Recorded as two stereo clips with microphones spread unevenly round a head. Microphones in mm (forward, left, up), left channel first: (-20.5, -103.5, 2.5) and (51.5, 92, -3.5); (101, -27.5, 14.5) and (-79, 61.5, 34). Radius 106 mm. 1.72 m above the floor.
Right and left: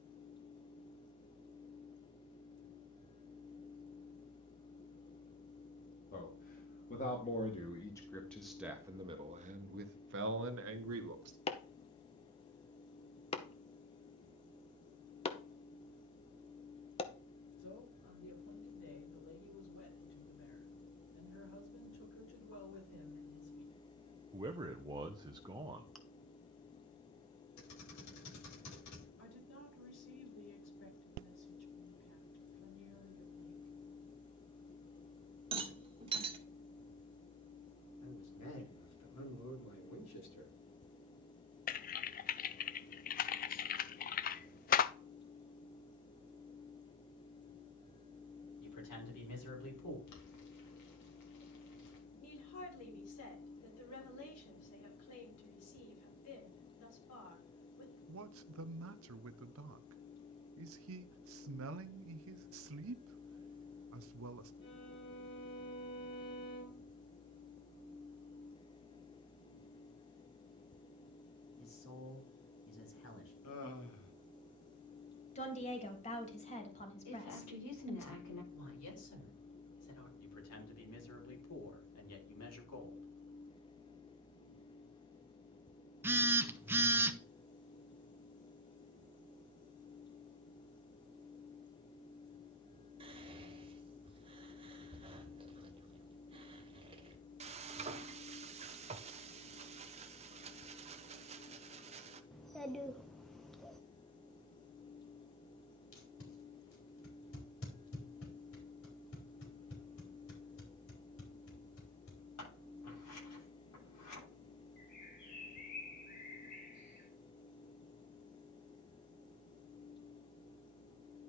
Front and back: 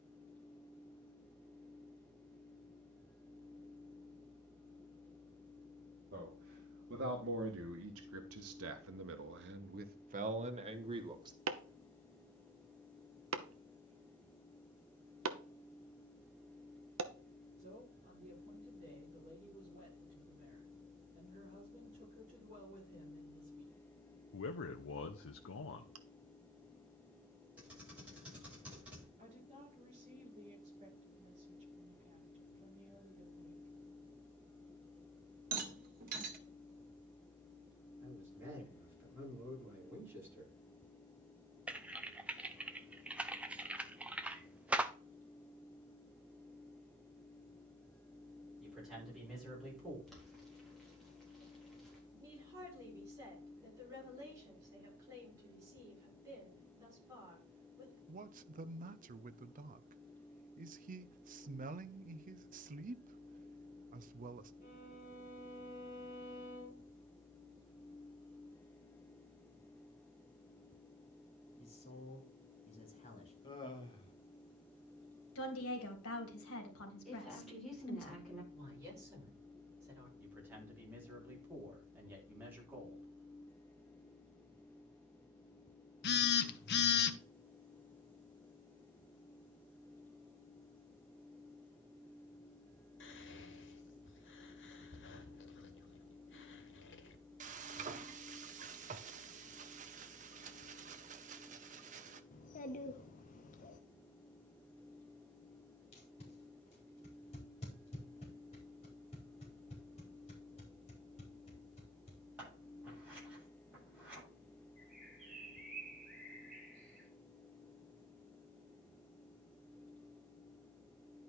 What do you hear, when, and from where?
6.1 s a man speaking: 160° right, 2 m; by 11.4 s 85° left, 1.7 m
11.5 s chopping: 175° right, 0.9 m
17.6 s a man speaking: 145° right, 6.5 m
24.3 s a man speaking: straight ahead, 0.8 m
25.9 s chewing: 160° left, 1.1 m
27.6 s typing on a keyboard: 125° right, 7.5 m
29.2 s a woman speaking: 145° right, 7 m
35.5 s a rattle: 130° left, 1.7 m
38.0 s a man speaking: 125° right, 5.5 m
41.7 s typing on a keyboard: 130° right, 0.5 m
48.6 s a man speaking: 120° right, 6.5 m
50.1 s boiling: 115° right, 4 m
52.1 s a woman speaking: 130° right, 5 m
58.1 s a man speaking: 100° left, 0.6 m
64.6 s a violin: 80° right, 3.5 m
71.6 s a man speaking: 90° right, 4.5 m
73.4 s laughter: 100° right, 2.5 m
75.3 s a woman speaking: 50° right, 3 m
77.0 s a woman speaking: 120° right, 5 m
78.5 s a woman speaking: 130° right, 5.5 m
80.2 s a man speaking: 125° right, 3.5 m
86.0 s a phone buzzing: 10° right, 0.8 m
93.0 s whispering: 5° left, 1.9 m
97.4 s frying: 120° left, 0.7 m
102.3 s a child speaking: 25° right, 0.8 m
105.9 s tape being pulled: 90° right, 4.5 m
112.4 s scissors: 125° right, 8 m
114.8 s a bird: 155° right, 4 m